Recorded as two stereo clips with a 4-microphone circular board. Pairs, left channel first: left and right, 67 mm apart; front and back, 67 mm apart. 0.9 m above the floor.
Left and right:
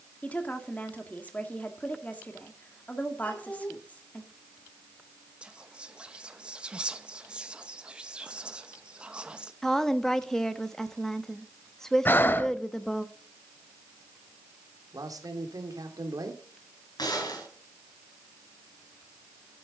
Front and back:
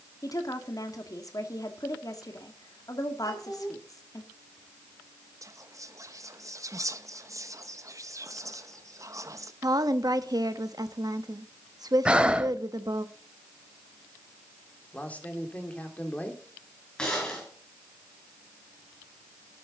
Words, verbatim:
He took off the mantelpiece where he had put it yesterday, a little box of sweets, and... Tall and bright-haired was Atalanta. Swift and good with the bow. Lost anything, Captain Blake?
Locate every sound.
0.2 s a woman speaking: 20° left, 1.8 m
3.2 s a child speaking: 20° left, 5 m
5.4 s whispering: 165° right, 0.8 m
9.6 s a woman speaking: 170° left, 1.0 m
12.1 s breathing: 120° left, 0.7 m
14.9 s a man speaking: 65° right, 2 m
17.0 s a gunshot: 80° left, 6.5 m